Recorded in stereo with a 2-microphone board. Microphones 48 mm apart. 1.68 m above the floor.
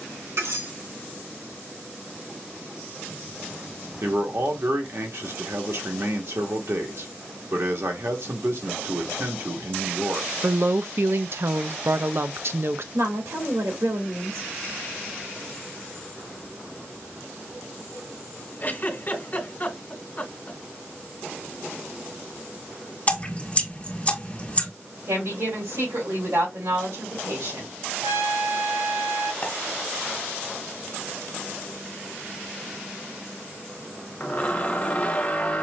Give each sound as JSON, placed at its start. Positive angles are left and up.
{"t": 0.4, "sound": "cutlery clinking", "side_deg": -70, "distance_m": 3.5}
{"t": 4.0, "sound": "a man speaking", "side_deg": -65, "distance_m": 1.3}
{"t": 10.4, "sound": "a woman speaking", "side_deg": -55, "distance_m": 0.5}
{"t": 12.9, "sound": "a woman speaking", "side_deg": -75, "distance_m": 2.0}
{"t": 18.6, "sound": "a giggle", "side_deg": 40, "distance_m": 1.8}
{"t": 23.1, "sound": "dripping", "side_deg": 30, "distance_m": 2.0}
{"t": 25.1, "sound": "a woman speaking", "side_deg": -80, "distance_m": 3.5}
{"t": 28.0, "sound": "a trumpet", "side_deg": -80, "distance_m": 4.0}
{"t": 29.4, "sound": "a pop", "side_deg": 35, "distance_m": 1.7}
{"t": 34.2, "sound": "a squeak", "side_deg": 30, "distance_m": 0.9}